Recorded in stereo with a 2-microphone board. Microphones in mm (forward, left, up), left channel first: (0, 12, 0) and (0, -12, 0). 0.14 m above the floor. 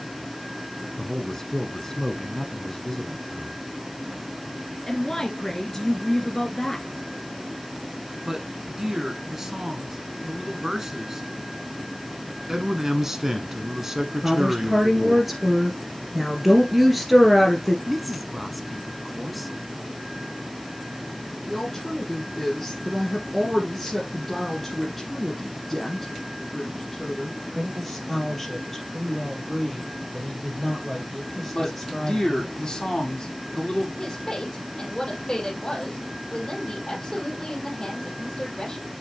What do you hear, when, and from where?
1.0 s a man speaking: 25° left (ahead or behind), 1.1 m
4.9 s a woman speaking: 20° left (ahead or behind), 2 m
8.2 s a man speaking: 20° right (ahead or behind), 1.4 m
12.5 s a man speaking: 20° right (ahead or behind), 1.1 m
14.2 s a woman speaking: 5° right (ahead or behind), 2 m
17.9 s a man speaking: centre (ahead or behind), 1.1 m
21.5 s a woman speaking: 15° left (ahead or behind), 1.7 m
27.5 s a woman speaking: 10° left (ahead or behind), 4 m
31.5 s a man speaking: 40° left (ahead or behind), 4.5 m
34.0 s a woman speaking: 35° left (ahead or behind), 4.5 m